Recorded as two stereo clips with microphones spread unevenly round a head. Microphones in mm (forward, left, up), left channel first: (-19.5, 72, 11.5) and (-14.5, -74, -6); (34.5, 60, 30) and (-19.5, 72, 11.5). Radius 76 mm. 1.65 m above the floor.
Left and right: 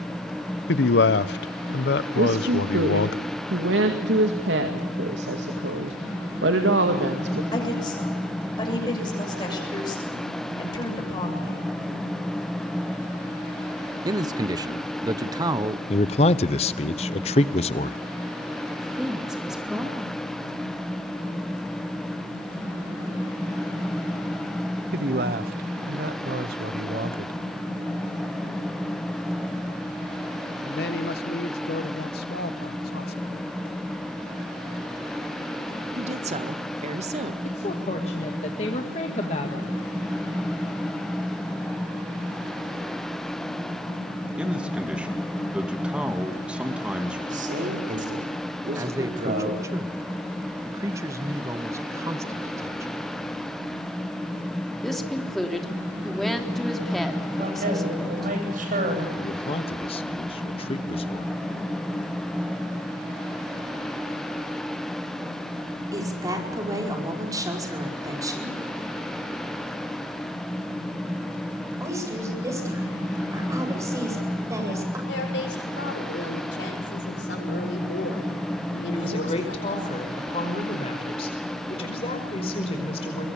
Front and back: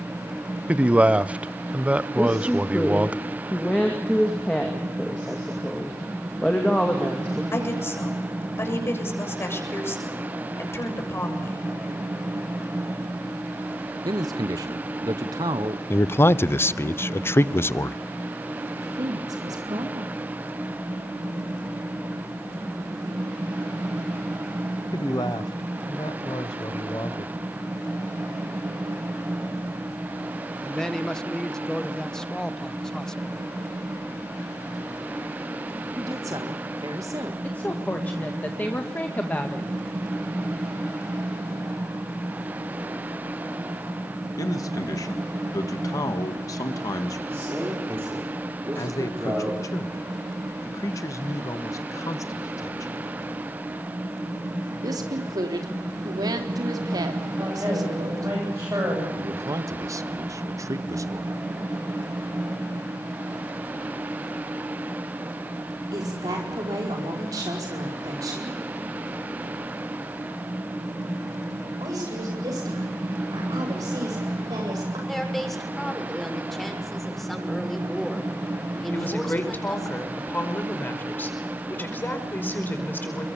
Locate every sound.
0.7 s a man speaking: 95° left, 1.0 m
2.2 s a woman speaking: 95° right, 2 m
7.5 s a woman speaking: 30° left, 7 m
14.1 s a man speaking: 155° right, 0.8 m
15.9 s a man speaking: 35° left, 0.9 m
18.7 s a woman speaking: 175° right, 2.5 m
24.9 s a man speaking: 55° right, 0.9 m
30.6 s a man speaking: 65° left, 1.4 m
36.0 s a woman speaking: 135° right, 1.7 m
37.4 s a woman speaking: 45° left, 1.8 m
44.4 s a man speaking: 5° right, 2 m
47.3 s a man speaking: 125° right, 5.5 m
48.8 s a man speaking: 15° right, 1.3 m
54.8 s a woman speaking: straight behind, 3.5 m
57.4 s a man speaking: 125° right, 8.5 m
59.2 s a man speaking: 140° left, 1.6 m
65.9 s a woman speaking: 155° right, 5.5 m
71.8 s a woman speaking: 160° right, 8.5 m
75.1 s a woman speaking: 70° left, 6.5 m
78.9 s a woman speaking: 35° left, 5 m